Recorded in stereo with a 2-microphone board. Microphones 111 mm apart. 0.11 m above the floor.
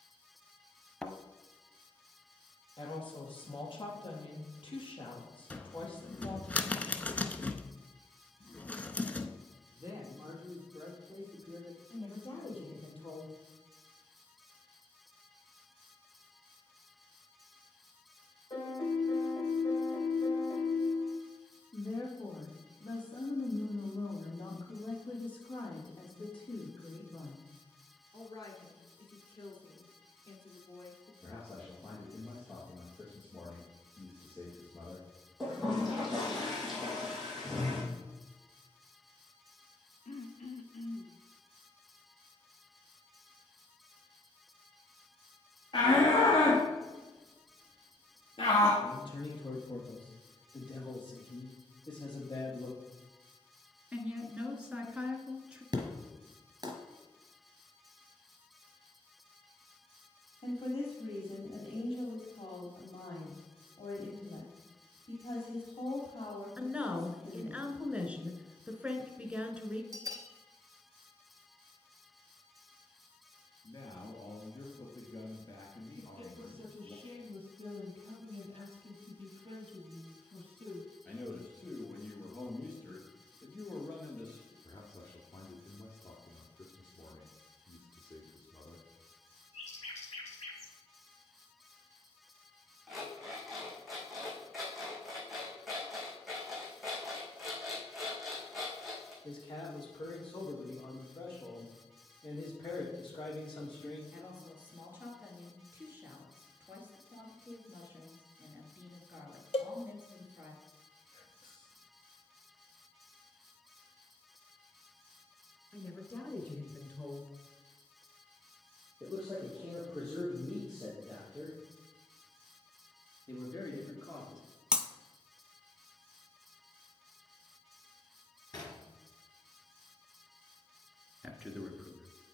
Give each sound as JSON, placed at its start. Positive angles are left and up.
{"t": 1.0, "sound": "a thud", "side_deg": 10, "distance_m": 0.9}
{"t": 2.8, "sound": "a woman speaking", "side_deg": 50, "distance_m": 3.0}
{"t": 5.5, "sound": "a cupboard door", "side_deg": 15, "distance_m": 0.6}
{"t": 9.7, "sound": "a man speaking", "side_deg": -25, "distance_m": 3.0}
{"t": 11.9, "sound": "a woman speaking", "side_deg": 50, "distance_m": 4.0}
{"t": 18.5, "sound": "a piano", "side_deg": 35, "distance_m": 4.0}
{"t": 21.7, "sound": "a woman speaking", "side_deg": 50, "distance_m": 4.0}
{"t": 28.1, "sound": "a woman speaking", "side_deg": 45, "distance_m": 2.0}
{"t": 31.2, "sound": "a man speaking", "side_deg": 15, "distance_m": 2.5}
{"t": 35.4, "sound": "a toilet flushing", "side_deg": -5, "distance_m": 3.5}
{"t": 40.0, "sound": "throat clearing", "side_deg": 85, "distance_m": 1.0}
{"t": 45.7, "sound": "a shout", "side_deg": 45, "distance_m": 2.0}
{"t": 48.8, "sound": "a man speaking", "side_deg": 45, "distance_m": 4.0}
{"t": 53.9, "sound": "a woman speaking", "side_deg": -10, "distance_m": 1.4}
{"t": 55.7, "sound": "an explosion", "side_deg": -40, "distance_m": 1.6}
{"t": 60.4, "sound": "a woman speaking", "side_deg": 60, "distance_m": 3.0}
{"t": 66.6, "sound": "a woman speaking", "side_deg": -10, "distance_m": 1.1}
{"t": 69.9, "sound": "a bell", "side_deg": -35, "distance_m": 0.8}
{"t": 73.6, "sound": "a man speaking", "side_deg": 35, "distance_m": 1.4}
{"t": 76.0, "sound": "a woman speaking", "side_deg": -60, "distance_m": 2.5}
{"t": 81.0, "sound": "a man speaking", "side_deg": 10, "distance_m": 2.5}
{"t": 84.6, "sound": "a man speaking", "side_deg": 35, "distance_m": 1.6}
{"t": 89.5, "sound": "a bird", "side_deg": 70, "distance_m": 2.5}
{"t": 92.9, "sound": "an alarm clock", "side_deg": 0, "distance_m": 3.0}
{"t": 99.2, "sound": "a man speaking", "side_deg": 45, "distance_m": 4.5}
{"t": 104.1, "sound": "a woman speaking", "side_deg": -15, "distance_m": 2.5}
{"t": 109.5, "sound": "a cowbell", "side_deg": 70, "distance_m": 0.6}
{"t": 111.1, "sound": "whispering", "side_deg": 40, "distance_m": 2.5}
{"t": 115.7, "sound": "a woman speaking", "side_deg": 20, "distance_m": 1.6}
{"t": 119.0, "sound": "a man speaking", "side_deg": 0, "distance_m": 2.5}
{"t": 123.3, "sound": "a man speaking", "side_deg": 35, "distance_m": 1.9}
{"t": 124.7, "sound": "breaking glass", "side_deg": -10, "distance_m": 0.6}
{"t": 128.5, "sound": "knocking", "side_deg": 40, "distance_m": 1.7}
{"t": 131.2, "sound": "a man speaking", "side_deg": -5, "distance_m": 1.3}